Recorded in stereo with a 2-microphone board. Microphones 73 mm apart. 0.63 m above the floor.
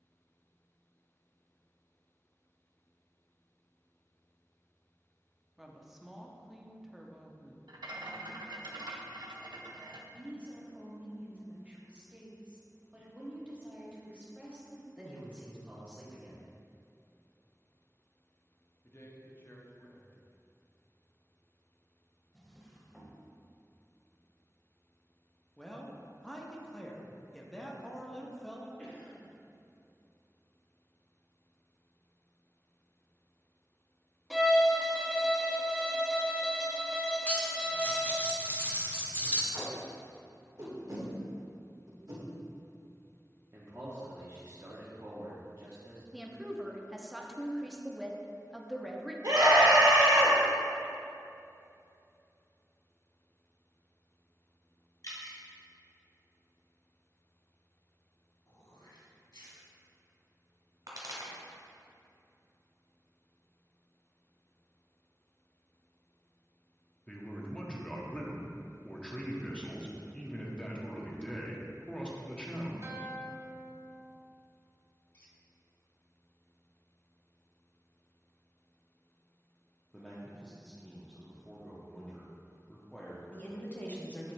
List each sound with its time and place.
5.6 s a woman speaking: 5° right (ahead or behind), 0.6 m
7.7 s a rattle: 70° right (ahead or behind), 0.6 m
10.1 s a woman speaking: 15° right (ahead or behind), 1.4 m
15.0 s a man speaking: 15° right (ahead or behind), 1.7 m
18.8 s a man speaking: 30° left (ahead or behind), 0.8 m
22.3 s a drawer: 5° right (ahead or behind), 1.2 m
25.6 s a man speaking: 10° left (ahead or behind), 0.7 m
28.8 s a cough: 20° left (ahead or behind), 2 m
34.3 s a violin: centre (ahead or behind), 0.7 m
37.3 s cutlery clinking: 25° left (ahead or behind), 0.6 m
39.5 s tape being pulled: 55° right (ahead or behind), 1.7 m
43.5 s a man speaking: 35° right (ahead or behind), 0.9 m
46.1 s a woman speaking: 5° right (ahead or behind), 0.6 m
49.2 s a scream: 65° right (ahead or behind), 1.7 m
55.0 s dripping: 55° left (ahead or behind), 1.3 m
58.5 s throat clearing: 75° left (ahead or behind), 1.4 m
60.9 s a pop: 60° right (ahead or behind), 1.4 m
67.1 s a man speaking: 15° left (ahead or behind), 0.8 m
72.8 s a guitar: 35° right (ahead or behind), 0.8 m
75.1 s a squeak: 30° left (ahead or behind), 0.9 m
79.9 s a man speaking: 10° left (ahead or behind), 0.7 m
83.3 s a woman speaking: 20° left (ahead or behind), 0.7 m